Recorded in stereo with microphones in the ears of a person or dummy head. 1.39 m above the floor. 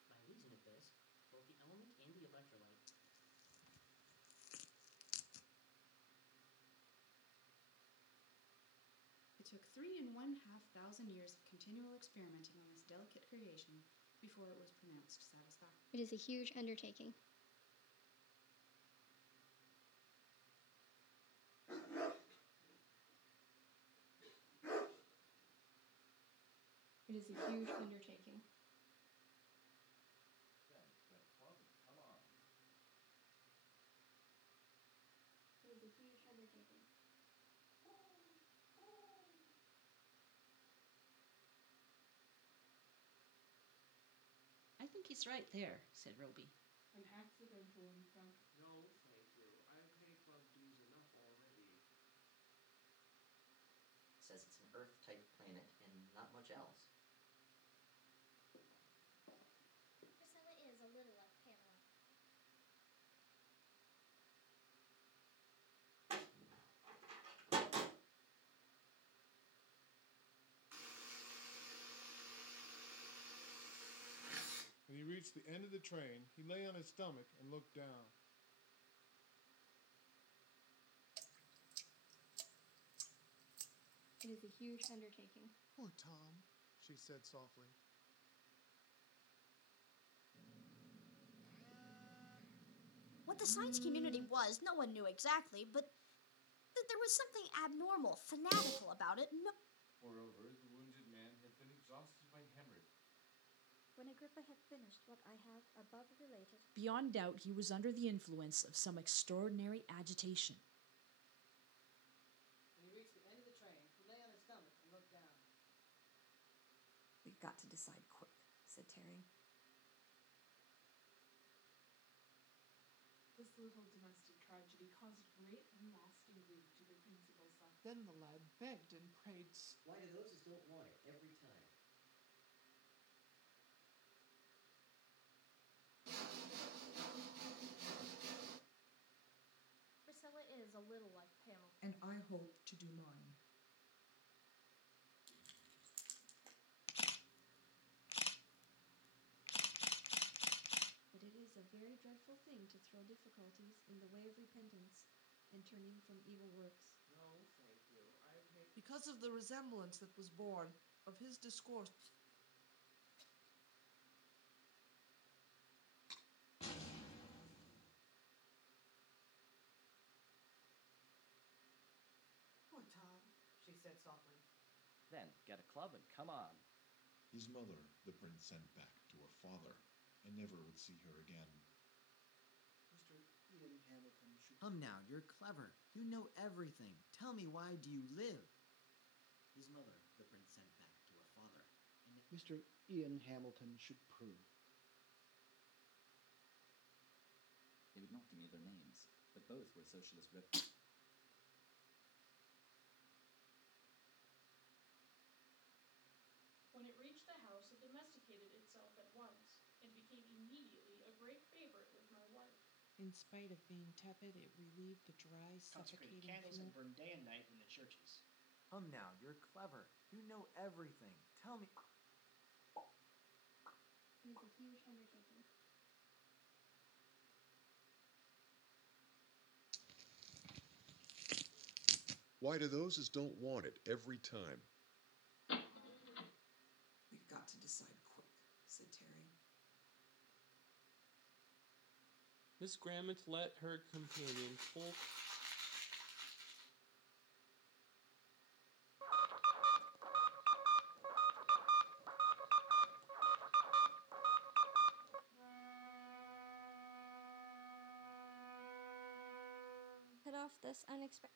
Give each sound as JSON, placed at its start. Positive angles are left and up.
{"t": 0.1, "sound": "a man speaking", "side_deg": 85, "distance_m": 3.5}
{"t": 2.9, "sound": "tearing paper", "side_deg": 80, "distance_m": 0.6}
{"t": 9.4, "sound": "a woman speaking", "side_deg": 70, "distance_m": 2.0}
{"t": 15.9, "sound": "a woman speaking", "side_deg": 40, "distance_m": 0.6}
{"t": 21.7, "sound": "a dog barking", "side_deg": 10, "distance_m": 7.0}
{"t": 27.1, "sound": "a woman speaking", "side_deg": -35, "distance_m": 2.5}
{"t": 30.7, "sound": "a man speaking", "side_deg": 15, "distance_m": 6.0}
{"t": 35.6, "sound": "a woman speaking", "side_deg": -20, "distance_m": 3.5}
{"t": 37.8, "sound": "a bird", "side_deg": 15, "distance_m": 8.5}
{"t": 44.8, "sound": "a woman speaking", "side_deg": -50, "distance_m": 1.7}
{"t": 46.9, "sound": "a woman speaking", "side_deg": 10, "distance_m": 3.5}
{"t": 48.5, "sound": "a woman speaking", "side_deg": 80, "distance_m": 3.0}
{"t": 54.2, "sound": "a man speaking", "side_deg": -20, "distance_m": 5.5}
{"t": 58.5, "sound": "footsteps", "side_deg": 65, "distance_m": 3.5}
{"t": 60.2, "sound": "a woman speaking", "side_deg": 45, "distance_m": 3.0}
{"t": 66.1, "sound": "a door slam", "side_deg": -30, "distance_m": 3.5}
{"t": 70.7, "sound": "a buzzer", "side_deg": -10, "distance_m": 3.5}
{"t": 74.9, "sound": "a man speaking", "side_deg": 40, "distance_m": 0.8}
{"t": 81.2, "sound": "dripping", "side_deg": -50, "distance_m": 0.8}
{"t": 84.2, "sound": "a woman speaking", "side_deg": 10, "distance_m": 1.6}
{"t": 85.8, "sound": "a man speaking", "side_deg": 20, "distance_m": 0.7}
{"t": 90.3, "sound": "a phone buzzing", "side_deg": 0, "distance_m": 1.2}
{"t": 93.3, "sound": "a woman speaking", "side_deg": 80, "distance_m": 0.6}
{"t": 98.5, "sound": "a snare drum", "side_deg": -20, "distance_m": 2.5}
{"t": 100.0, "sound": "a man speaking", "side_deg": -5, "distance_m": 6.5}
{"t": 104.0, "sound": "a woman speaking", "side_deg": 10, "distance_m": 1.0}
{"t": 106.8, "sound": "a woman speaking", "side_deg": -65, "distance_m": 0.7}
{"t": 112.8, "sound": "a man speaking", "side_deg": 25, "distance_m": 3.5}
{"t": 117.2, "sound": "a woman speaking", "side_deg": 15, "distance_m": 1.2}
{"t": 123.4, "sound": "a woman speaking", "side_deg": 5, "distance_m": 7.0}
{"t": 127.8, "sound": "a woman speaking", "side_deg": -15, "distance_m": 1.4}
{"t": 129.8, "sound": "a man speaking", "side_deg": -70, "distance_m": 3.0}
{"t": 136.1, "sound": "sawing", "side_deg": -55, "distance_m": 1.5}
{"t": 140.1, "sound": "a woman speaking", "side_deg": 20, "distance_m": 1.4}
{"t": 141.8, "sound": "a woman speaking", "side_deg": 60, "distance_m": 2.0}
{"t": 145.3, "sound": "crushing", "side_deg": -25, "distance_m": 1.5}
{"t": 146.9, "sound": "a camera shutter", "side_deg": 30, "distance_m": 0.6}
{"t": 151.1, "sound": "a woman speaking", "side_deg": -90, "distance_m": 1.2}
{"t": 157.1, "sound": "a woman speaking", "side_deg": -60, "distance_m": 2.5}
{"t": 158.8, "sound": "a woman speaking", "side_deg": -70, "distance_m": 1.3}
{"t": 162.0, "sound": "tape being pulled", "side_deg": -20, "distance_m": 7.0}
{"t": 166.6, "sound": "an explosion", "side_deg": 35, "distance_m": 2.5}
{"t": 172.7, "sound": "a man speaking", "side_deg": 10, "distance_m": 6.0}
{"t": 175.1, "sound": "a man speaking", "side_deg": -10, "distance_m": 1.2}
{"t": 177.3, "sound": "a man speaking", "side_deg": 35, "distance_m": 1.8}
{"t": 182.9, "sound": "a man speaking", "side_deg": -60, "distance_m": 3.0}
{"t": 184.6, "sound": "a man speaking", "side_deg": 80, "distance_m": 0.6}
{"t": 189.6, "sound": "a man speaking", "side_deg": 85, "distance_m": 2.0}
{"t": 192.3, "sound": "a man speaking", "side_deg": -45, "distance_m": 0.8}
{"t": 197.9, "sound": "a man speaking", "side_deg": 15, "distance_m": 1.7}
{"t": 200.5, "sound": "breaking glass", "side_deg": 5, "distance_m": 7.5}
{"t": 206.7, "sound": "a woman speaking", "side_deg": -25, "distance_m": 5.5}
{"t": 213.0, "sound": "a woman speaking", "side_deg": 40, "distance_m": 1.1}
{"t": 215.7, "sound": "a man speaking", "side_deg": -35, "distance_m": 3.0}
{"t": 218.7, "sound": "a man speaking", "side_deg": 15, "distance_m": 1.2}
{"t": 221.8, "sound": "a pop", "side_deg": 15, "distance_m": 5.5}
{"t": 224.2, "sound": "a woman speaking", "side_deg": 15, "distance_m": 6.0}
{"t": 229.7, "sound": "tearing paper", "side_deg": -35, "distance_m": 0.5}
{"t": 232.4, "sound": "a man speaking", "side_deg": -25, "distance_m": 0.6}
{"t": 235.5, "sound": "a door slam", "side_deg": 75, "distance_m": 1.6}
{"t": 237.1, "sound": "a woman speaking", "side_deg": 70, "distance_m": 3.0}
{"t": 242.6, "sound": "a man speaking", "side_deg": -25, "distance_m": 0.6}
{"t": 243.9, "sound": "crumpling", "side_deg": -20, "distance_m": 4.0}
{"t": 249.0, "sound": "an alarm", "side_deg": -20, "distance_m": 0.5}
{"t": 255.3, "sound": "a flute", "side_deg": -20, "distance_m": 4.0}
{"t": 260.2, "sound": "a woman speaking", "side_deg": -25, "distance_m": 0.5}